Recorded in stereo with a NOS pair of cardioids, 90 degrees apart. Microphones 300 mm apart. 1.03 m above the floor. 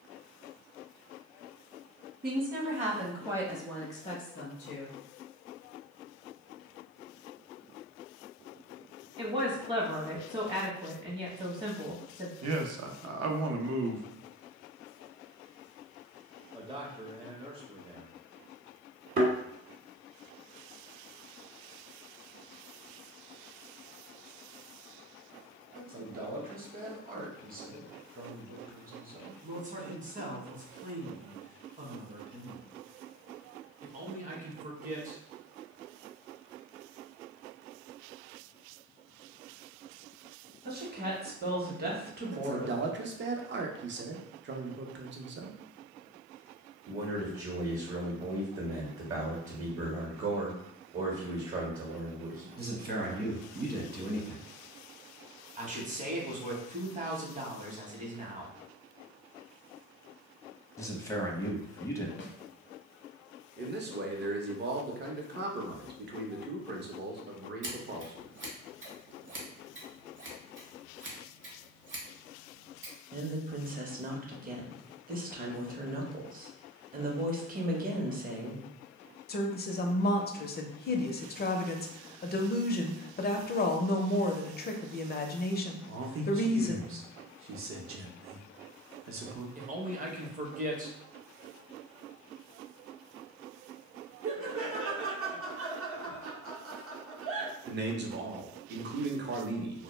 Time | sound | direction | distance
2.2 | a woman speaking | 30° right | 1.2 m
9.2 | a woman speaking | 15° right | 0.8 m
12.4 | a man speaking | 55° right | 0.6 m
16.5 | a man speaking | 20° right | 0.7 m
19.2 | a thud | 30° right | 1.2 m
25.8 | a man speaking | 30° right | 1.0 m
29.4 | a man speaking | 25° right | 1.0 m
33.8 | a man speaking | 25° right | 1.0 m
40.6 | a woman speaking | 35° right | 1.0 m
42.3 | a man speaking | 40° right | 0.6 m
46.9 | a man speaking | 40° right | 0.9 m
52.6 | a man speaking | 30° right | 1.1 m
55.6 | a man speaking | 25° right | 0.9 m
60.8 | a man speaking | 10° left | 0.6 m
62.2 | a snare drum | 40° left | 0.6 m
63.6 | a man speaking | 35° right | 0.7 m
67.6 | scissors | 40° right | 1.0 m
73.1 | a woman speaking | 30° right | 0.7 m
79.3 | a woman speaking | 35° left | 0.5 m
85.9 | a man speaking | 45° right | 0.7 m
89.5 | a man speaking | 25° right | 0.7 m
94.2 | laughter | 50° right | 0.8 m
97.7 | a man speaking | 35° right | 0.7 m